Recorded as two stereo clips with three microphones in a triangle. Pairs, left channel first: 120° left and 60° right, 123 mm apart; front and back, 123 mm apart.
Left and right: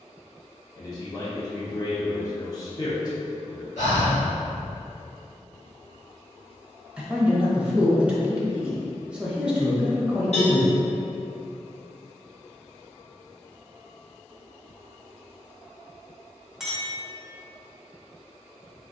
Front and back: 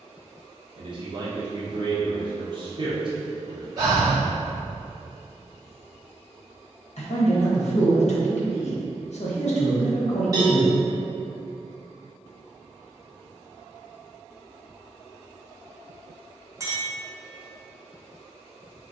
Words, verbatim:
And is he likely to be brave with no spirit in the family? I find another floor to pick a key. So here's to a better quite soon.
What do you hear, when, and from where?
0.8 s a man speaking: 160° left, 0.5 m
3.8 s breathing: 125° left, 1.5 m
7.0 s a man speaking: 20° left, 0.8 m
10.3 s a cowbell: 125° left, 0.9 m
16.6 s a clink: 140° right, 0.7 m